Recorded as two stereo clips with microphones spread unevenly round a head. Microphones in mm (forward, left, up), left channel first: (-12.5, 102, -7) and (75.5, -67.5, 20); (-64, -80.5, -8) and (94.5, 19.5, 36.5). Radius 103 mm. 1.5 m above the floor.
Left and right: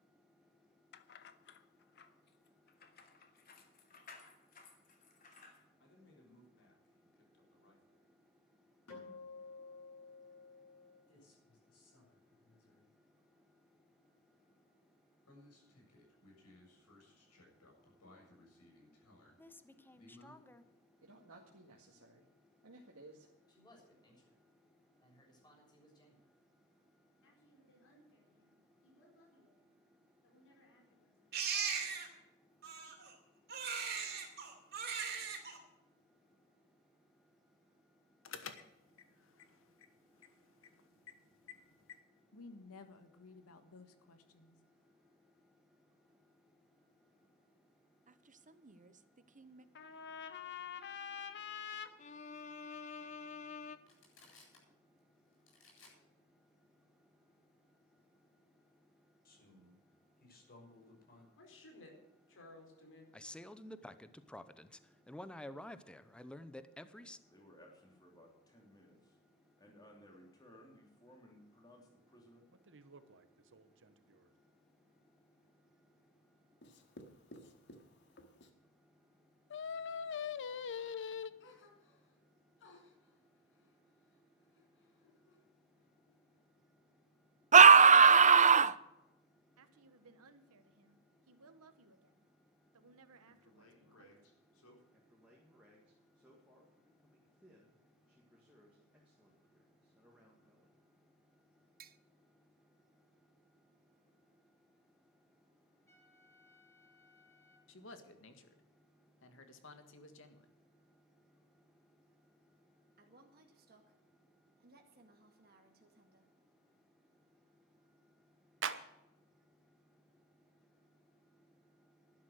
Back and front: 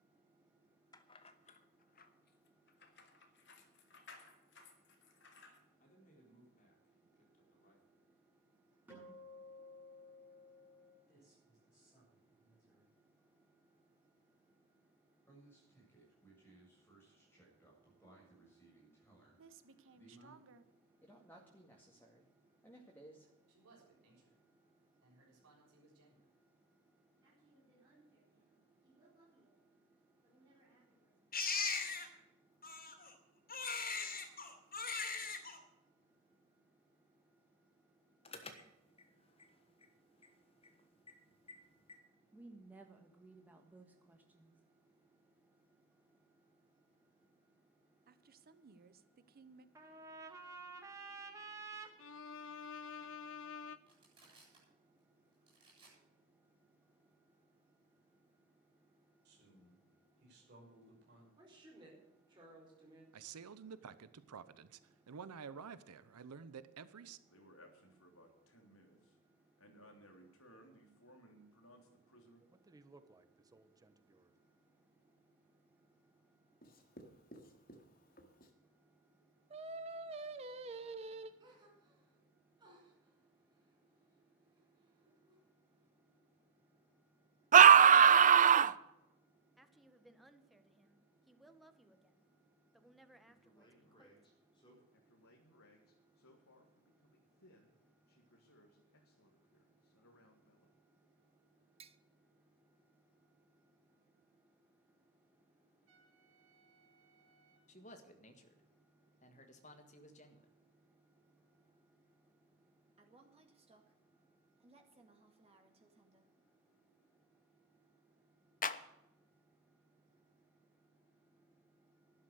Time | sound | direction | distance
0.9 | keys jangling | 130° left | 0.8 m
5.8 | a man speaking | 155° left | 4.5 m
8.9 | a guitar | 115° left | 9 m
11.1 | a man speaking | 130° left | 9 m
15.3 | a man speaking | 130° left | 7 m
19.4 | a woman speaking | 35° left | 1.3 m
21.0 | a man speaking | 65° right | 2 m
23.5 | a man speaking | 50° left | 6.5 m
27.2 | a woman speaking | 105° left | 4.5 m
31.3 | a baby crying | 105° right | 2.5 m
38.2 | an alarm | 150° left | 1.2 m
42.3 | a woman speaking | 115° left | 1.5 m
48.1 | a woman speaking | 10° right | 1.0 m
49.8 | a trumpet | 95° left | 1.3 m
52.0 | a violin | 175° left | 0.6 m
53.9 | crushing | 100° left | 8.5 m
59.2 | a man speaking | 75° left | 5.5 m
61.4 | a woman speaking | 100° left | 4.5 m
63.1 | a man speaking | 35° left | 0.8 m
67.3 | a man speaking | 170° right | 3 m
72.5 | a man speaking | 40° right | 1.2 m
76.6 | writing | 160° left | 1.6 m
79.5 | singing | 90° left | 0.7 m
81.4 | a gasp | 95° left | 3.5 m
87.5 | a scream | 10° right | 0.7 m
89.6 | a woman speaking | 60° right | 1.4 m
93.3 | a man speaking | 140° left | 4.5 m
94.9 | a man speaking | 145° right | 1.9 m
101.8 | tapping | 25° right | 0.7 m
105.9 | a trumpet | 40° left | 6 m
107.7 | a man speaking | 155° left | 1.7 m
113.0 | a woman speaking | 25° right | 2 m
118.6 | a clap | 100° right | 0.8 m